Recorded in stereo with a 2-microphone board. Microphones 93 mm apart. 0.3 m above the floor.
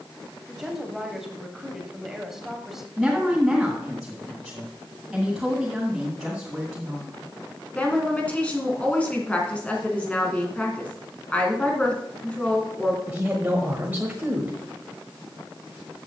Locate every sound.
0.5 s a woman speaking: 5° right (ahead or behind), 2.0 m
3.0 s a woman speaking: centre (ahead or behind), 2.5 m
7.8 s a woman speaking: 15° left (ahead or behind), 3 m
13.1 s a woman speaking: 20° right (ahead or behind), 1.5 m